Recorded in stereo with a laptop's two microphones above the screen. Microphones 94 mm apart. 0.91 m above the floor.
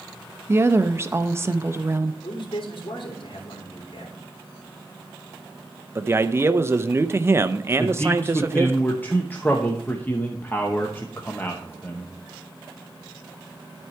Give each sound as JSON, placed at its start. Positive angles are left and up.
{"t": 0.5, "sound": "a woman speaking", "side_deg": -30, "distance_m": 0.5}
{"t": 2.2, "sound": "a man speaking", "side_deg": 70, "distance_m": 3.0}
{"t": 6.0, "sound": "a man speaking", "side_deg": -25, "distance_m": 0.5}
{"t": 7.8, "sound": "a man speaking", "side_deg": 20, "distance_m": 1.0}